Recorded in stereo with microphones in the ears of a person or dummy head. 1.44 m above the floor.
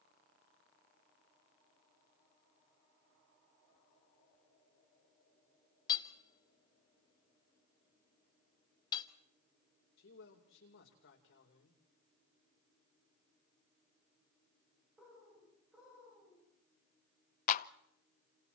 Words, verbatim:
She will. She must, cried Calhoun.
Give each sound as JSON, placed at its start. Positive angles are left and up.
{"t": 5.9, "sound": "hammering", "side_deg": 25, "distance_m": 1.8}
{"t": 10.0, "sound": "a man speaking", "side_deg": 70, "distance_m": 4.5}
{"t": 15.0, "sound": "a bird", "side_deg": 0, "distance_m": 8.0}
{"t": 17.5, "sound": "a clap", "side_deg": 45, "distance_m": 0.7}